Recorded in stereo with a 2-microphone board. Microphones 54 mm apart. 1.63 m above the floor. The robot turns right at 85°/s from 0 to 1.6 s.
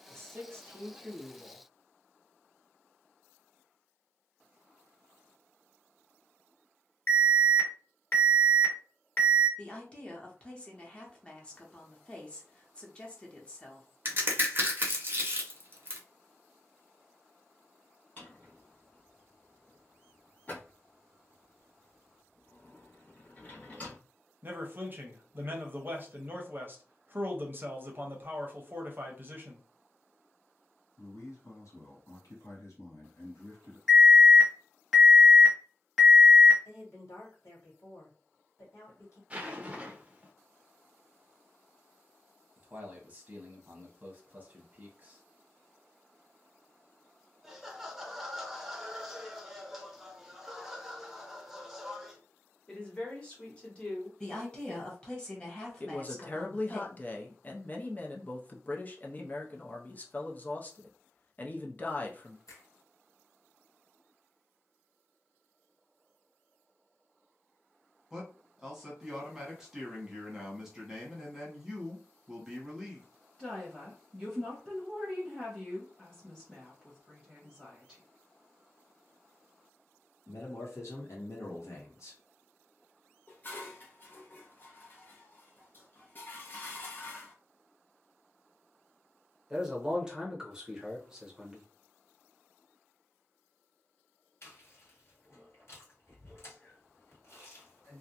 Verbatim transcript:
A sixteen-two roll. The idea of placing a half mask upon the face suggested itself. Never flinching, the men of the west and northwest hurled themselves upon the powerful fortified position. Louise Boswell occupied his mind and drifted. It had been dark there before, but now it became. The twilight was stealing upon the close clustered peaks. It is very sweet to do. The idea of placing a half mask. It was a terribly hot day, and many men in both the British and the American armies fell exhausted, and even died from. But I'll set the automatic steering gear now, Mister Damon, and then you will be relieved. Diva, you've not been hoarding, have you? Asked Miss Mapp with great anxiety. Metamorphism and mineral veins. That was a long time ago, sweetheart, says Wendy.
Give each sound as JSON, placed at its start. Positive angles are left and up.
{"t": 0.1, "sound": "a man speaking", "azimuth_deg": -105, "distance_m": 0.7}
{"t": 7.1, "sound": "an alarm", "side_deg": 35, "distance_m": 1.2}
{"t": 9.6, "sound": "a woman speaking", "side_deg": 20, "distance_m": 0.7}
{"t": 14.1, "sound": "a crack", "side_deg": -40, "distance_m": 0.7}
{"t": 18.2, "sound": "a drawer", "side_deg": 30, "distance_m": 1.0}
{"t": 24.4, "sound": "a man speaking", "side_deg": -40, "distance_m": 0.7}
{"t": 31.0, "sound": "a man speaking", "side_deg": 75, "distance_m": 1.2}
{"t": 33.9, "sound": "an alarm", "side_deg": 10, "distance_m": 1.4}
{"t": 36.6, "sound": "a woman speaking", "side_deg": 70, "distance_m": 1.4}
{"t": 39.3, "sound": "a zipper", "side_deg": -25, "distance_m": 0.6}
{"t": 42.6, "sound": "a man speaking", "side_deg": -25, "distance_m": 0.8}
{"t": 47.4, "sound": "laughter", "side_deg": -5, "distance_m": 0.7}
{"t": 52.7, "sound": "a woman speaking", "side_deg": 20, "distance_m": 1.1}
{"t": 54.2, "sound": "a woman speaking", "side_deg": 20, "distance_m": 1.3}
{"t": 55.8, "sound": "a woman speaking", "side_deg": 30, "distance_m": 0.5}
{"t": 62.5, "sound": "a finger snap", "side_deg": 80, "distance_m": 1.1}
{"t": 68.1, "sound": "a man speaking", "side_deg": -10, "distance_m": 1.1}
{"t": 73.4, "sound": "a woman speaking", "side_deg": -5, "distance_m": 0.9}
{"t": 80.3, "sound": "a man speaking", "side_deg": 60, "distance_m": 1.1}
{"t": 83.3, "sound": "dishes clattering", "side_deg": 35, "distance_m": 0.8}
{"t": 89.5, "sound": "a man speaking", "side_deg": -15, "distance_m": 0.8}
{"t": 94.4, "sound": "chewing", "side_deg": 50, "distance_m": 1.6}